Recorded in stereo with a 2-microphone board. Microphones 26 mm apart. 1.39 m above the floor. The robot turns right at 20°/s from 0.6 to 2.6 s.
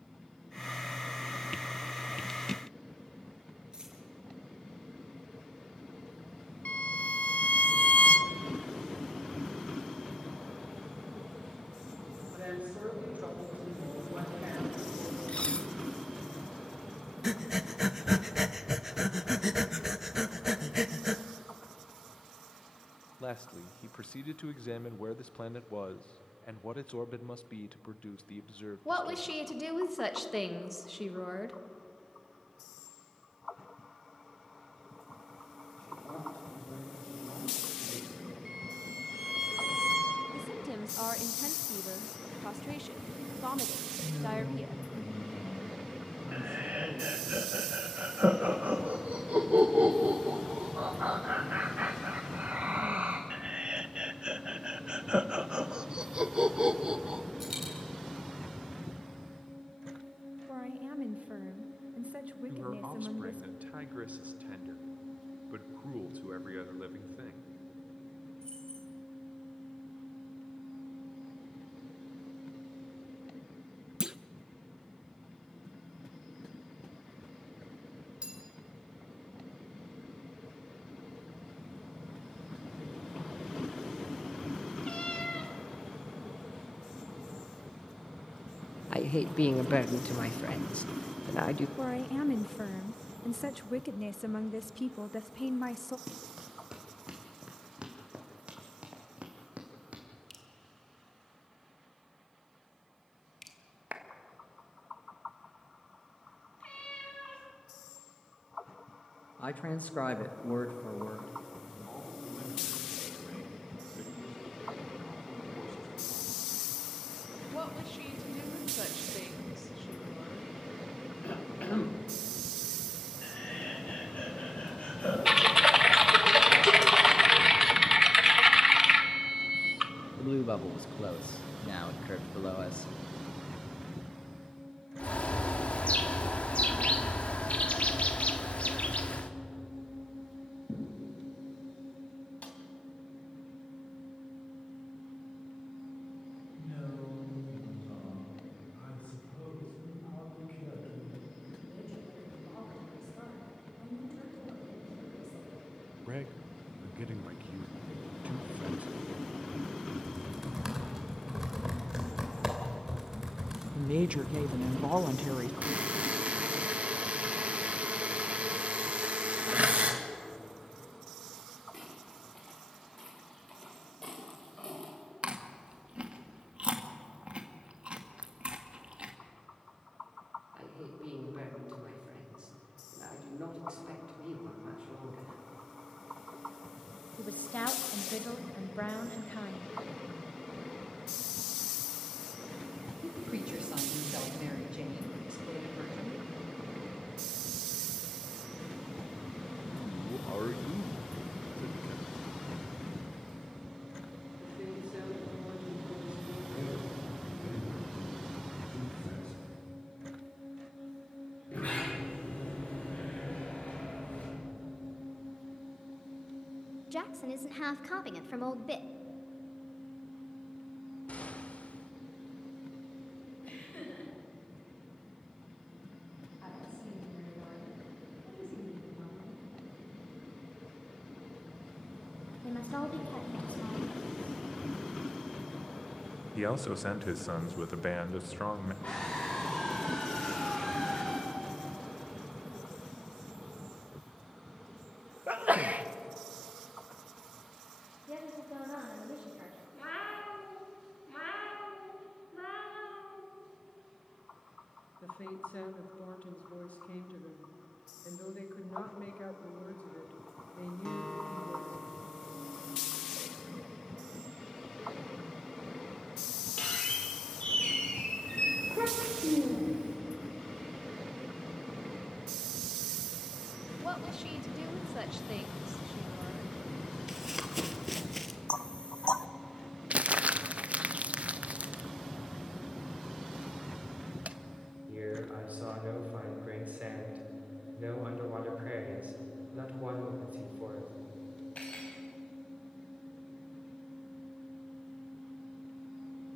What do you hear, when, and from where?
3.7 s a dropped coin: 35° right (ahead or behind), 6 m
6.7 s a violin: 65° left (ahead or behind), 0.8 m
12.3 s a woman speaking: 80° right, 4.5 m
15.3 s dishes clattering: 50° left (ahead or behind), 0.7 m
17.2 s breathing: 15° right (ahead or behind), 0.7 m
23.2 s a man speaking: 45° left (ahead or behind), 0.6 m
28.9 s a woman speaking: 5° right (ahead or behind), 1.5 m
35.8 s a woman speaking: 75° left (ahead or behind), 3.5 m
38.5 s a violin: 10° right (ahead or behind), 8 m
40.3 s a woman speaking: 5° right (ahead or behind), 0.5 m
44.0 s a man speaking: 25° left (ahead or behind), 2 m
46.3 s laughter: 85° right, 1.2 m
53.3 s laughter: 35° right (ahead or behind), 1.1 m
57.4 s a dropped coin: 10° right (ahead or behind), 8 m
60.5 s a woman speaking: 70° right (ahead or behind), 1.2 m
62.5 s a man speaking: 75° right (ahead or behind), 1.3 m
68.4 s keys jangling: 35° left (ahead or behind), 2 m
74.0 s a clunk: 30° right (ahead or behind), 0.5 m
78.2 s a bell: 40° right (ahead or behind), 3.5 m
84.8 s a cat meowing: 40° left (ahead or behind), 1.8 m
88.9 s a man speaking: 50° left (ahead or behind), 0.6 m
91.8 s a woman speaking: 5° left (ahead or behind), 0.5 m
96.1 s running footsteps: 25° right (ahead or behind), 3 m; by 100.0 s 65° right (ahead or behind), 3 m
100.3 s dripping: 15° left (ahead or behind), 2.0 m
103.9 s a clap: 85° right, 1.6 m
106.6 s a cat meowing: 50° left (ahead or behind), 4 m
109.4 s a man speaking: 75° left (ahead or behind), 1.2 m
111.7 s a man speaking: 20° left (ahead or behind), 4 m
117.5 s a woman speaking: 10° left (ahead or behind), 1.8 m
121.2 s a cough: 70° left (ahead or behind), 1.3 m
123.2 s laughter: 60° left (ahead or behind), 7 m
125.2 s typing on a keyboard: 15° right (ahead or behind), 1.0 m
130.2 s a man speaking: 45° left (ahead or behind), 0.6 m
135.0 s a bird: 60° left (ahead or behind), 1.4 m
140.7 s a thud: 30° left (ahead or behind), 8.5 m
142.4 s a snare drum: 65° left (ahead or behind), 2.5 m
146.6 s a man speaking: 65° left (ahead or behind), 8.5 m
151.6 s a woman speaking: 30° left (ahead or behind), 8 m
156.1 s a man speaking: 65° right (ahead or behind), 0.9 m
159.9 s typing on a keyboard: 20° right (ahead or behind), 3 m
163.8 s a woman speaking: 50° right (ahead or behind), 0.6 m
165.6 s a buzzer: 70° right (ahead or behind), 2.5 m
171.7 s footsteps: centre (ahead or behind), 7 m; by 174.9 s 20° left (ahead or behind), 7.5 m
175.2 s chewing: 45° right (ahead or behind), 1.9 m
180.5 s a man speaking: 40° right (ahead or behind), 4.5 m
187.2 s a woman speaking: 85° left, 1.6 m
193.0 s a woman speaking: 45° right (ahead or behind), 3 m
199.7 s a man speaking: 85° left, 0.9 m
204.4 s a woman speaking: 50° right (ahead or behind), 5.5 m
206.5 s a man speaking: 45° left (ahead or behind), 3.5 m
211.5 s a sliding door: 80° left, 8.5 m
216.9 s a woman speaking: 5° left (ahead or behind), 1.0 m
221.1 s an explosion: 65° left (ahead or behind), 0.7 m
223.4 s laughter: 80° left, 6.5 m
226.4 s a woman speaking: 50° left (ahead or behind), 10 m
232.4 s a woman speaking: 70° left (ahead or behind), 3.5 m
236.3 s a man speaking: centre (ahead or behind), 0.9 m
238.8 s a scream: 65° left (ahead or behind), 4.5 m
245.3 s a sneeze: 75° right (ahead or behind), 1.4 m
248.1 s a woman speaking: 75° right (ahead or behind), 3 m
249.7 s a cat meowing: 30° left (ahead or behind), 3.5 m
255.0 s a woman speaking: 65° left (ahead or behind), 2 m
260.9 s a guitar: 30° left (ahead or behind), 1.5 m
266.6 s a squeak: 60° left (ahead or behind), 6.5 m
268.6 s a child speaking: 75° right (ahead or behind), 3 m
273.8 s a woman speaking: 25° right (ahead or behind), 1.5 m
277.1 s running footsteps: 15° right (ahead or behind), 1.4 m; by 278.4 s 15° left (ahead or behind), 1.5 m
278.5 s knocking: 50° left (ahead or behind), 0.6 m
279.9 s crumpling: 65° right (ahead or behind), 0.6 m
284.9 s a man speaking: 80° right, 4.5 m
291.6 s cutlery clinking: 55° left (ahead or behind), 5 m